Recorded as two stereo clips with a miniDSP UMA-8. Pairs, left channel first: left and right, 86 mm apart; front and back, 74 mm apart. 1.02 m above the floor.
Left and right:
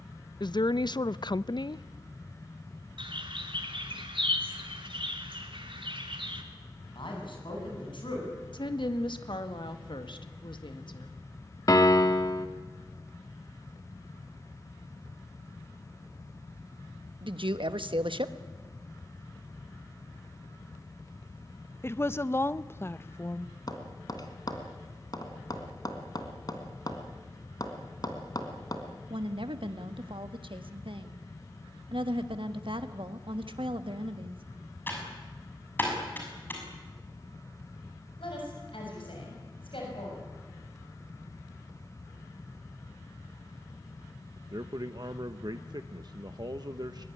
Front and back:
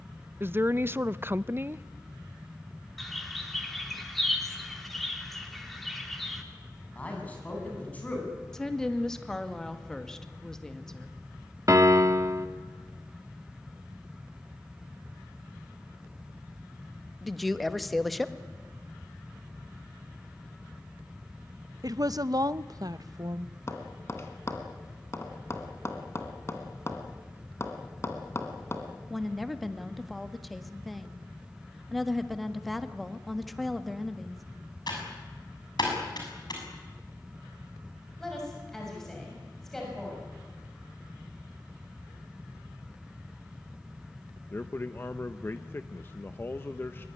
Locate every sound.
0.4 s a woman speaking: 120° left, 0.5 m
3.0 s a bird: 90° right, 3 m
7.0 s a man speaking: 70° left, 8 m
8.5 s a woman speaking: 80° left, 1.9 m
11.7 s a piano: 135° left, 1.2 m
17.2 s a man speaking: 90° right, 1.2 m
21.8 s a woman speaking: 150° left, 0.7 m
23.7 s tapping: 50° left, 2.5 m
29.1 s a woman speaking: 90° right, 1.6 m
34.9 s typing on a keyboard: 25° left, 6.5 m
38.2 s a woman speaking: 85° left, 6.5 m
44.5 s a man speaking: 60° right, 0.9 m